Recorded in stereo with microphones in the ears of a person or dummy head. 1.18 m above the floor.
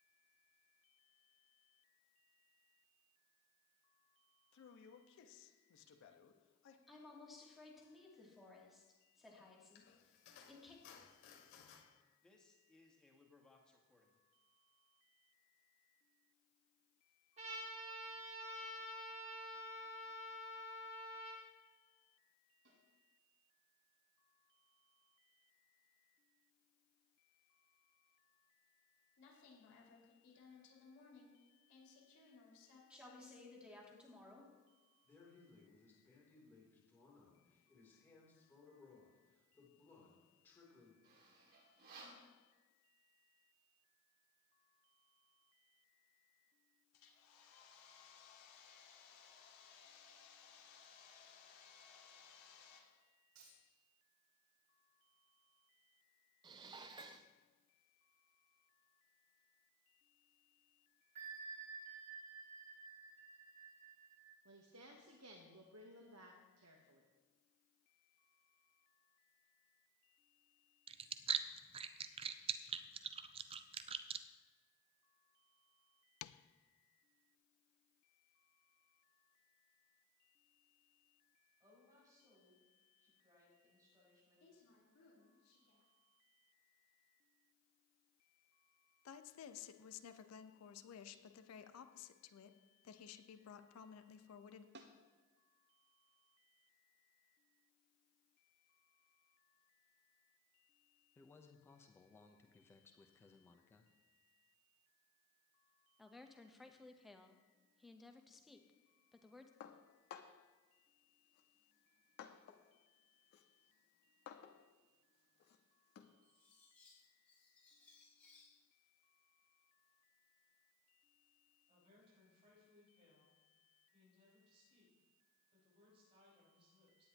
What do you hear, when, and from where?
4.5 s a man speaking: 70° left (ahead or behind), 1.4 m
6.9 s a woman speaking: centre (ahead or behind), 3 m
9.8 s a squeak: 70° left (ahead or behind), 2.5 m
12.2 s a man speaking: 5° left (ahead or behind), 1.7 m
17.4 s a trumpet: 40° right (ahead or behind), 2.5 m
22.6 s a snare drum: 65° right (ahead or behind), 5.5 m
29.2 s a woman speaking: 70° left (ahead or behind), 5.5 m
32.9 s a woman speaking: 5° right (ahead or behind), 2.5 m
35.0 s a man speaking: 10° left (ahead or behind), 3.5 m
41.0 s sawing: 55° right (ahead or behind), 2 m
46.9 s a hair dryer: 85° left, 2.5 m
53.4 s a dropped coin: 80° right, 4.5 m
56.4 s dishes clattering: 25° right (ahead or behind), 0.7 m
61.1 s a bell: 50° right (ahead or behind), 2.5 m
64.5 s a woman speaking: 80° right, 1.3 m
70.9 s chewing: 30° right (ahead or behind), 0.6 m
76.2 s tapping: 80° left, 0.5 m
81.6 s a woman speaking: 20° right (ahead or behind), 6 m
84.4 s a woman speaking: 80° left, 3.5 m
89.0 s a woman speaking: 80° left, 1.0 m
94.8 s a snare drum: 55° right (ahead or behind), 0.9 m
101.2 s a man speaking: 15° left (ahead or behind), 0.9 m
106.0 s a woman speaking: centre (ahead or behind), 0.9 m
109.6 s dishes clattering: 55° left (ahead or behind), 1.0 m
116.2 s cutlery clinking: 10° left (ahead or behind), 4 m
121.7 s a woman speaking: 35° right (ahead or behind), 6 m